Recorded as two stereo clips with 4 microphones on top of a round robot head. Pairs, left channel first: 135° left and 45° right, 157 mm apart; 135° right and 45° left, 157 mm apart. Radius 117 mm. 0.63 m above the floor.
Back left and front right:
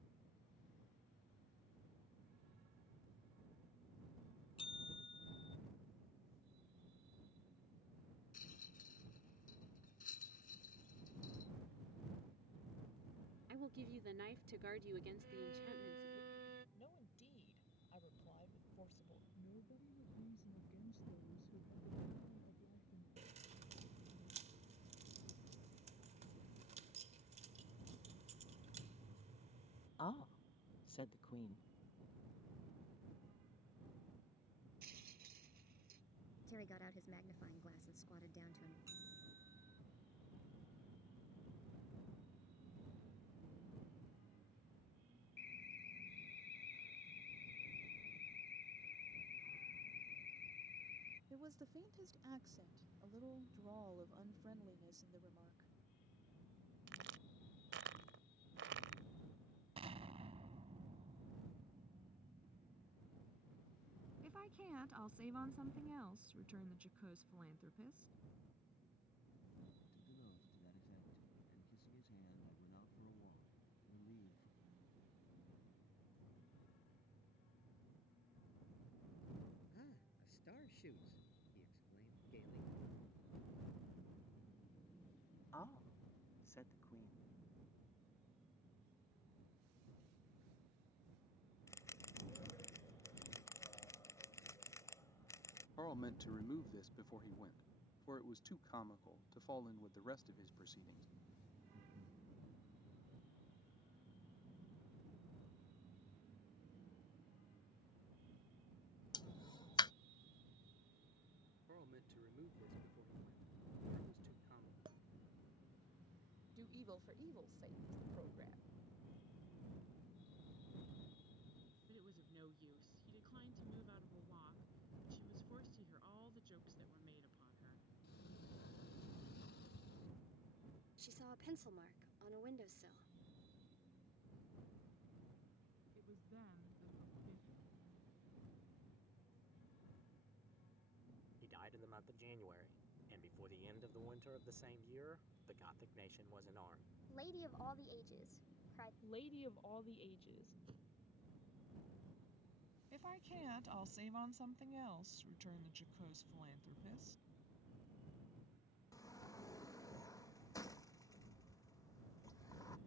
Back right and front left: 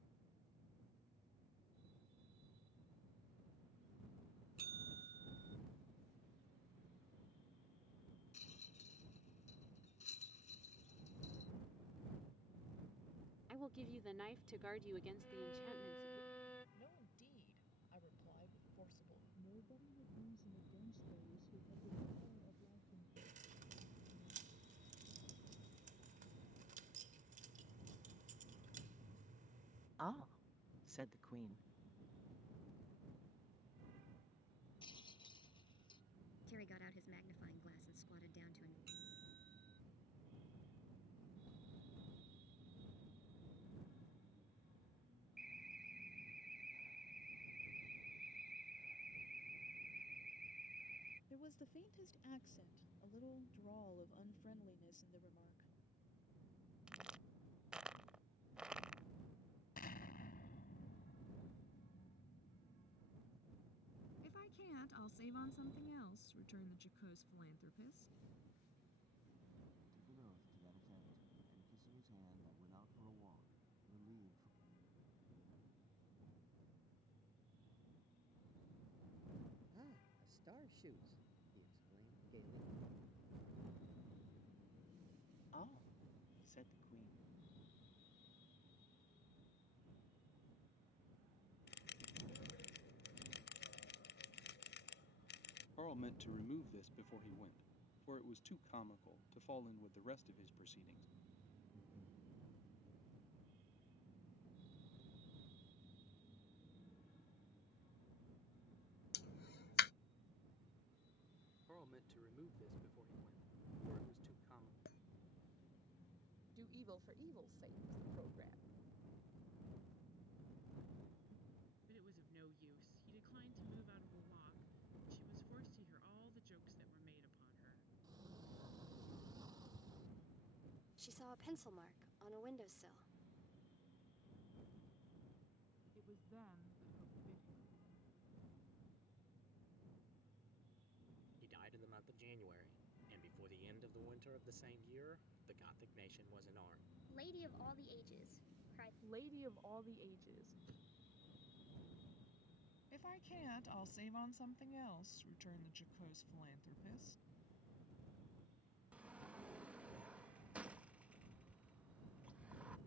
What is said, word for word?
I will give you the knife to guard you against the enchantments. No, indeed, I replied with forcible. Nobody would reason against those who have the power of life and death. Ah, said the queen. Terry got out his magnifying glass and squatted down to him. There was the faintest accent, a little drawl of unfriendliness in the remark. If I can't, I'll save on something else, returned the jocose philanthropist. Take an oath to that effect, and kissing his hand, I went out for a walk, relieved. Ah, a star shoots, he exclaimed gaily. Ah, said the queen. Carl meant to remove this before he went, for it was too comical to fall in with the rest of his proceedings. Carl meant to remove this before he went, for it was too comical. Do evil for evil's sake was the program. But it was of no use. He declined to move out of a walk. She was forced to hear all the jokes that were made upon her. She saw a pencil mark on a windowsill. It was then that it hit him. He died in the month of January, and before the end of the winter of the same year, the Gothic nation was in arms. Lady of all the ages, cried Lady of all the ages. If I can't, I'll save on something else, returned the jocose philanthropist.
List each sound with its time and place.
4.6 s a bell: 75° left
8.3 s a rattle: 175° left
13.5 s a woman speaking: 40° right
15.2 s a violin: 55° right
16.8 s a woman speaking: 175° right
19.4 s a woman speaking: 160° left
23.2 s keys jangling: 5° left
30.0 s a woman speaking: 130° left
34.8 s a rattle: 75° right
36.5 s a woman speaking: 155° right
38.9 s a bell: 25° left
45.4 s an alarm: 130° left
51.3 s a woman speaking: 110° right
56.9 s a crack: 40° right
59.8 s an explosion: 100° right
64.2 s a woman speaking: 125° right
69.8 s a man speaking: 115° left
79.7 s a man speaking: 110° left
85.5 s a woman speaking: 155° right
91.7 s a bell: 150° right
95.8 s a man speaking: 165° right
101.7 s breathing: 35° right
109.1 s a pop: 160° right
111.7 s a man speaking: 45° right
114.8 s a clink: 110° right
116.6 s a woman speaking: straight ahead
121.9 s a woman speaking: 20° left
128.0 s a sliding door: 115° left
131.0 s a woman speaking: 45° right
135.9 s a woman speaking: 40° right
141.4 s a man speaking: 30° left
147.1 s a woman speaking: 155° right
149.0 s a woman speaking: 105° left
150.7 s a whoosh: 15° left
152.9 s a woman speaking: 95° right
158.9 s a sliding door: 115° left